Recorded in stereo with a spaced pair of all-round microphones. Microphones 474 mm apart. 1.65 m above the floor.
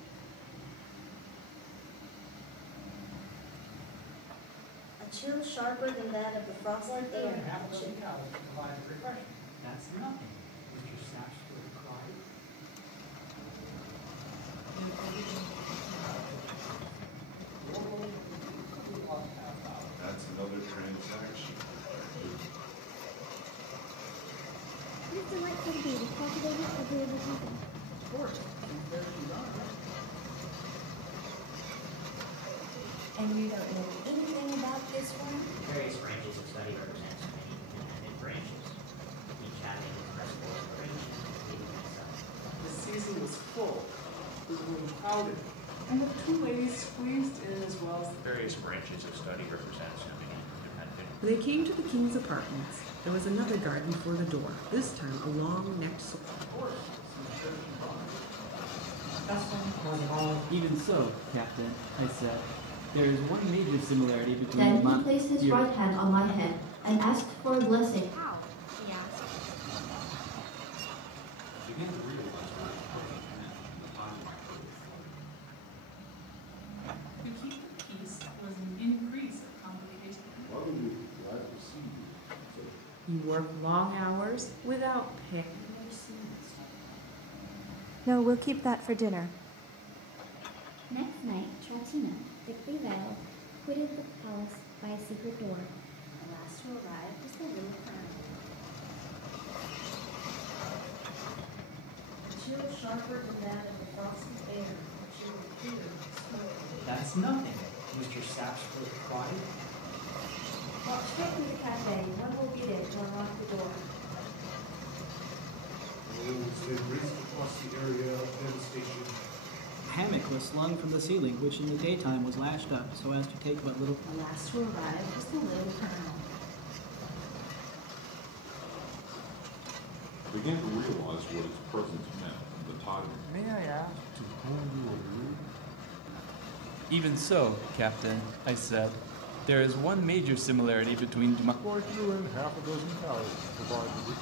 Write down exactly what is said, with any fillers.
A chill sharper than that of the frosted air. Half a dozen cows to provide refreshment. That's nothing, Mister Snapsford cried. That's another transaction. It's delightful to be the cultivated, agreeable company. Of course, there you are. And you don't know anything about this one? Various branches of study represents many independent branches, each having its principles of arrangement and itself. The season was full, the room crowded, and the two ladies squeezed in as well as the various branches of study represents many independent. When they came to the king's apartments, there was another guard before the door, this time a long-necked sword. Of course, custom was all. Even so, Captain, I said. There is one major similarity between Then he placed his here. right hand on my head and asked for a blessing. How? He asked. I began to realize what I was putting in the time of my career. To keep the peace was an increase of complication. Why would you glad to see you? He worked long hours without pay. No, we'll keep that for dinner. Next night, Tratina, thickly veiled, quitted the palace by a secret door. The last to arrive was the little colonel. A chill sharper than that of the frosty air, a chill clear, slow. That's nothing, Mister Sapsford cried. Walk straight to the cafe. One will get in to unlock the door. Oh, they raced across the area of devastation. A hammock was slung from the ceiling, which in the daytime was lashed up so as to take but little. The last to arrive was the little colonel. I began to realize what its presence meant from the time. May I ask to whom you allude? Even so, Captain, I said, there is one major similarity between Dema- Or two and half a dozen cows provide the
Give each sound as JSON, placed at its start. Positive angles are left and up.
{"t": 5.0, "sound": "a woman speaking", "side_deg": 10, "distance_m": 5.0}
{"t": 6.9, "sound": "a man speaking", "side_deg": 85, "distance_m": 5.5}
{"t": 9.6, "sound": "a man speaking", "side_deg": 45, "distance_m": 6.0}
{"t": 14.7, "sound": "a man speaking", "side_deg": 50, "distance_m": 1.2}
{"t": 17.6, "sound": "a man speaking", "side_deg": 65, "distance_m": 7.0}
{"t": 19.9, "sound": "a man speaking", "side_deg": 80, "distance_m": 3.5}
{"t": 25.1, "sound": "a woman speaking", "side_deg": 20, "distance_m": 0.6}
{"t": 27.9, "sound": "a man speaking", "side_deg": 25, "distance_m": 2.5}
{"t": 33.1, "sound": "a woman speaking", "side_deg": -75, "distance_m": 1.8}
{"t": 35.7, "sound": "a man speaking", "side_deg": 35, "distance_m": 4.0}
{"t": 42.6, "sound": "a woman speaking", "side_deg": 60, "distance_m": 3.5}
{"t": 48.2, "sound": "a man speaking", "side_deg": 75, "distance_m": 1.7}
{"t": 51.2, "sound": "a woman speaking", "side_deg": -30, "distance_m": 0.9}
{"t": 56.3, "sound": "a man speaking", "side_deg": 40, "distance_m": 7.0}
{"t": 59.2, "sound": "a man speaking", "side_deg": 65, "distance_m": 4.0}
{"t": 60.5, "sound": "a man speaking", "side_deg": -45, "distance_m": 0.8}
{"t": 64.6, "sound": "a woman speaking", "side_deg": 40, "distance_m": 4.5}
{"t": 68.1, "sound": "a woman speaking", "side_deg": -35, "distance_m": 1.1}
{"t": 71.6, "sound": "a man speaking", "side_deg": 60, "distance_m": 6.0}
{"t": 77.2, "sound": "a woman speaking", "side_deg": 85, "distance_m": 3.5}
{"t": 80.3, "sound": "a man speaking", "side_deg": 65, "distance_m": 2.5}
{"t": 83.1, "sound": "a woman speaking", "side_deg": -25, "distance_m": 1.2}
{"t": 85.5, "sound": "a woman speaking", "side_deg": 45, "distance_m": 4.0}
{"t": 88.1, "sound": "a woman speaking", "side_deg": -5, "distance_m": 0.6}
{"t": 90.9, "sound": "a woman speaking", "side_deg": -20, "distance_m": 1.3}
{"t": 96.2, "sound": "a woman speaking", "side_deg": 40, "distance_m": 4.0}
{"t": 102.2, "sound": "a woman speaking", "side_deg": 75, "distance_m": 3.5}
{"t": 106.9, "sound": "a man speaking", "side_deg": 85, "distance_m": 3.0}
{"t": 110.8, "sound": "a woman speaking", "side_deg": 60, "distance_m": 1.6}
{"t": 116.0, "sound": "a man speaking", "side_deg": 20, "distance_m": 5.0}
{"t": 119.9, "sound": "a man speaking", "side_deg": -40, "distance_m": 0.9}
{"t": 124.0, "sound": "a woman speaking", "side_deg": 40, "distance_m": 2.5}
{"t": 130.3, "sound": "a man speaking", "side_deg": 10, "distance_m": 1.7}
{"t": 133.2, "sound": "a man speaking", "side_deg": -55, "distance_m": 0.7}
{"t": 136.9, "sound": "a man speaking", "side_deg": -75, "distance_m": 0.7}
{"t": 141.6, "sound": "a man speaking", "side_deg": -10, "distance_m": 1.0}